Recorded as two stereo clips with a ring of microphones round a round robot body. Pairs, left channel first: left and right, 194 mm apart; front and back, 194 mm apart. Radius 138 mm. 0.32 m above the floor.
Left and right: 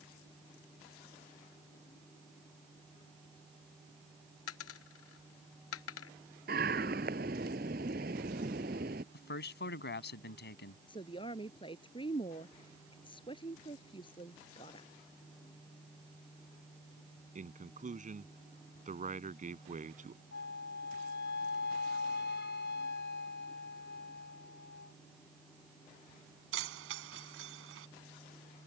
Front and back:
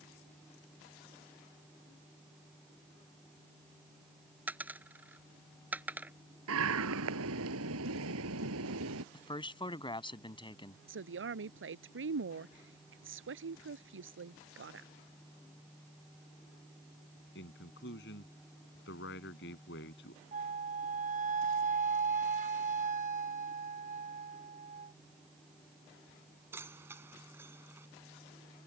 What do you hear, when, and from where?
4.5 s a dropped coin: 95° left
6.5 s a scream: 150° right
9.1 s a man speaking: 65° left
10.9 s a woman speaking: 165° left
17.4 s a man speaking: 40° right
20.3 s a flute: 135° left
26.5 s keys jangling: 100° right